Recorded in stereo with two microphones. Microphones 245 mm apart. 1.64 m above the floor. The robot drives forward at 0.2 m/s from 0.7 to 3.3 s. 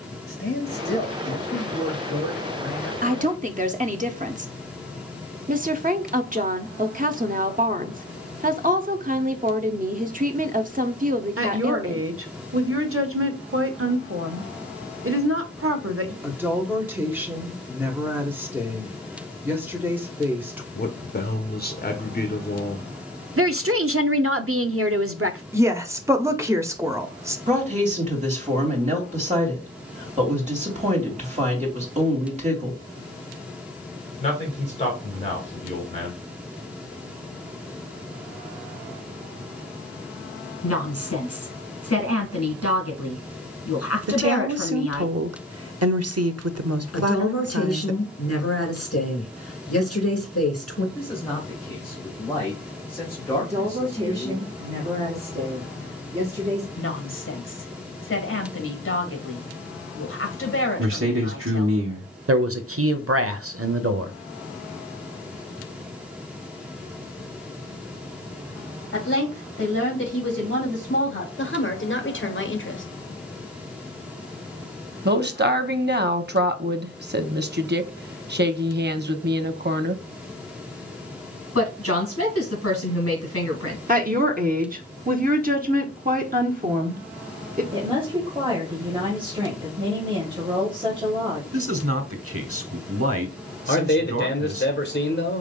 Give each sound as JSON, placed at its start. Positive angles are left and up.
{"t": 0.3, "sound": "a man speaking", "side_deg": 45, "distance_m": 3.5}
{"t": 3.0, "sound": "a woman speaking", "side_deg": -35, "distance_m": 0.7}
{"t": 5.5, "sound": "a woman speaking", "side_deg": -35, "distance_m": 0.7}
{"t": 11.4, "sound": "a woman speaking", "side_deg": -60, "distance_m": 1.0}
{"t": 16.2, "sound": "a woman speaking", "side_deg": -10, "distance_m": 1.2}
{"t": 20.8, "sound": "a man speaking", "side_deg": 40, "distance_m": 0.8}
{"t": 23.4, "sound": "a woman speaking", "side_deg": -60, "distance_m": 0.7}
{"t": 25.5, "sound": "a woman speaking", "side_deg": -10, "distance_m": 0.8}
{"t": 27.5, "sound": "a woman speaking", "side_deg": -30, "distance_m": 2.5}
{"t": 34.2, "sound": "a man speaking", "side_deg": 30, "distance_m": 2.0}
{"t": 40.6, "sound": "a woman speaking", "side_deg": 75, "distance_m": 1.7}
{"t": 44.1, "sound": "a woman speaking", "side_deg": -80, "distance_m": 0.7}
{"t": 46.9, "sound": "a woman speaking", "side_deg": 70, "distance_m": 1.9}
{"t": 51.0, "sound": "a man speaking", "side_deg": 10, "distance_m": 1.5}
{"t": 53.4, "sound": "a woman speaking", "side_deg": -30, "distance_m": 2.0}
{"t": 56.8, "sound": "a woman speaking", "side_deg": 55, "distance_m": 1.7}
{"t": 60.8, "sound": "a man speaking", "side_deg": -60, "distance_m": 1.0}
{"t": 62.3, "sound": "a man speaking", "side_deg": -65, "distance_m": 0.6}
{"t": 68.9, "sound": "a woman speaking", "side_deg": 50, "distance_m": 2.5}
{"t": 71.4, "sound": "a woman speaking", "side_deg": 50, "distance_m": 1.1}
{"t": 75.0, "sound": "a woman speaking", "side_deg": -45, "distance_m": 0.7}
{"t": 81.5, "sound": "a woman speaking", "side_deg": 65, "distance_m": 2.5}
{"t": 83.9, "sound": "a woman speaking", "side_deg": -35, "distance_m": 1.1}
{"t": 87.7, "sound": "a woman speaking", "side_deg": -20, "distance_m": 1.5}
{"t": 91.5, "sound": "a man speaking", "side_deg": -65, "distance_m": 1.1}
{"t": 93.7, "sound": "a man speaking", "side_deg": 45, "distance_m": 1.3}